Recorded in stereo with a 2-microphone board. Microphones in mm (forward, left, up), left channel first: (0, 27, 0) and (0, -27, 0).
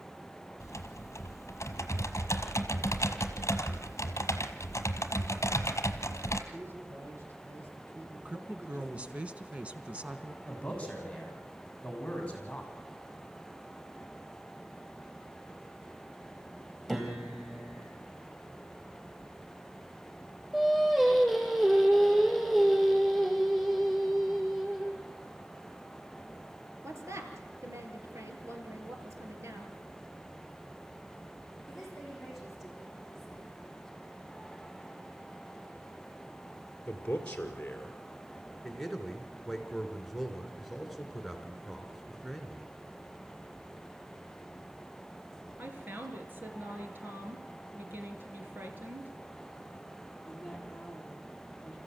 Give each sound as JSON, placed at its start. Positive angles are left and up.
{"t": 0.6, "sound": "typing on a keyboard", "side_deg": 60, "distance_m": 1.3}
{"t": 6.5, "sound": "a man speaking", "side_deg": -65, "distance_m": 6.0}
{"t": 8.2, "sound": "a woman speaking", "side_deg": -25, "distance_m": 1.1}
{"t": 10.5, "sound": "a man speaking", "side_deg": 20, "distance_m": 6.5}
{"t": 16.9, "sound": "a piano", "side_deg": -5, "distance_m": 3.0}
{"t": 20.5, "sound": "singing", "side_deg": -5, "distance_m": 4.0}
{"t": 26.8, "sound": "a woman speaking", "side_deg": -65, "distance_m": 3.5}
{"t": 31.7, "sound": "a woman speaking", "side_deg": 0, "distance_m": 8.5}
{"t": 36.9, "sound": "a man speaking", "side_deg": 20, "distance_m": 2.5}
{"t": 38.6, "sound": "a man speaking", "side_deg": 0, "distance_m": 2.0}
{"t": 45.6, "sound": "a woman speaking", "side_deg": -35, "distance_m": 3.0}
{"t": 50.2, "sound": "a woman speaking", "side_deg": 5, "distance_m": 4.5}